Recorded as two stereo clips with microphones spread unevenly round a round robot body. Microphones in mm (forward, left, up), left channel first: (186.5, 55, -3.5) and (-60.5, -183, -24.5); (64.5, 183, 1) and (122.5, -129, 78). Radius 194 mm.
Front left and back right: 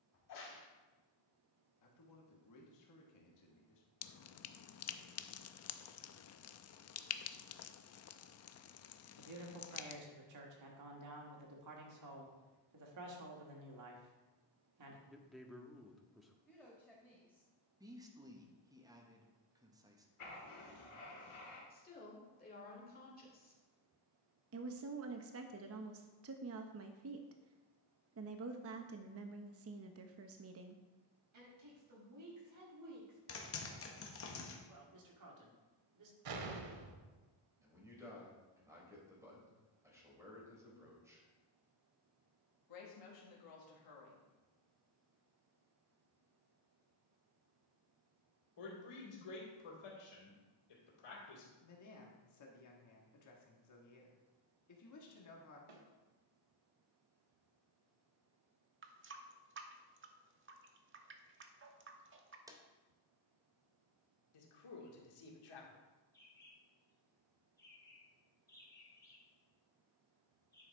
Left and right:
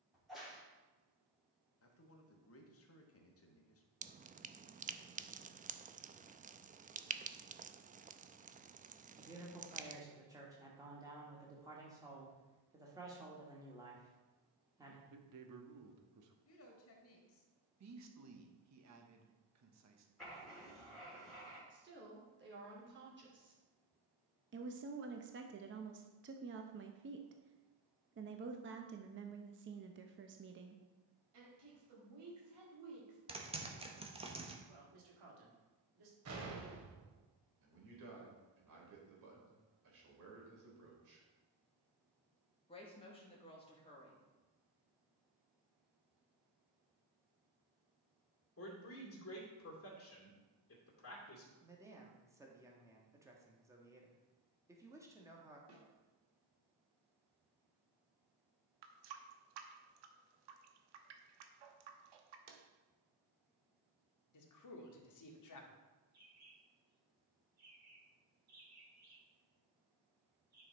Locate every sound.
0.1 s a crack: 15° left, 3 m
1.8 s a man speaking: 80° left, 1.5 m
4.0 s dripping: 5° right, 0.6 m
9.2 s a man speaking: 165° right, 1.4 m
15.1 s a man speaking: 45° right, 1.3 m
16.5 s a woman speaking: 130° left, 1.6 m
17.8 s a man speaking: 70° right, 1.2 m
20.2 s writing: 10° left, 4 m
21.7 s a woman speaking: 20° right, 3.5 m
24.5 s a woman speaking: 135° right, 0.6 m
31.3 s a woman speaking: 100° right, 4.5 m
33.3 s typing on a keyboard: straight ahead, 1.3 m
34.7 s a man speaking: 110° right, 2 m
36.2 s an explosion: 120° right, 1.1 m
37.6 s a man speaking: 55° right, 3.5 m
42.7 s a woman speaking: 40° left, 1.5 m
48.6 s a man speaking: 55° left, 2.5 m
51.6 s a man speaking: 5° left, 1.6 m
55.7 s a snare drum: 140° right, 1.9 m
58.8 s a running tap: 80° right, 1.0 m
62.5 s a drawer: 55° right, 1.4 m
64.3 s a man speaking: 80° left, 1.8 m
66.1 s a bird: 40° right, 4 m